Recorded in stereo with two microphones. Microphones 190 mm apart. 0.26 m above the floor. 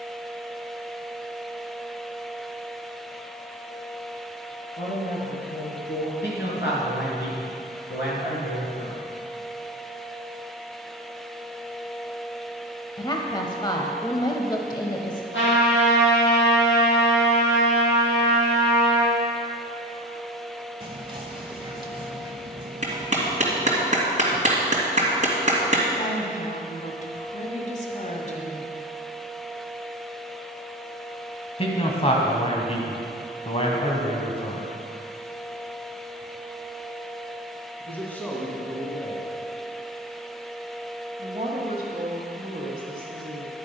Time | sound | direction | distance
4.8 | a woman speaking | 70° left (ahead or behind) | 3 m
6.2 | a man speaking | 65° left (ahead or behind) | 4 m
13.0 | a woman speaking | 25° left (ahead or behind) | 1.0 m
15.3 | a trumpet | 80° left | 5 m
20.8 | whispering | 25° right (ahead or behind) | 1.0 m
22.8 | a clap | 40° right (ahead or behind) | 2.5 m
26.0 | a woman speaking | 40° left (ahead or behind) | 2 m
31.6 | a man speaking | 30° left (ahead or behind) | 1.7 m
37.8 | a man speaking | 10° left (ahead or behind) | 3 m
41.2 | a woman speaking | 35° right (ahead or behind) | 1.6 m